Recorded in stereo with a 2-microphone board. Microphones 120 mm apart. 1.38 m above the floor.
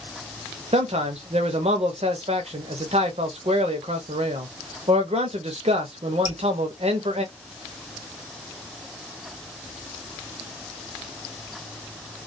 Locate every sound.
0.7 s a man speaking: 60° right (ahead or behind), 0.7 m
6.2 s dripping: 10° right (ahead or behind), 1.6 m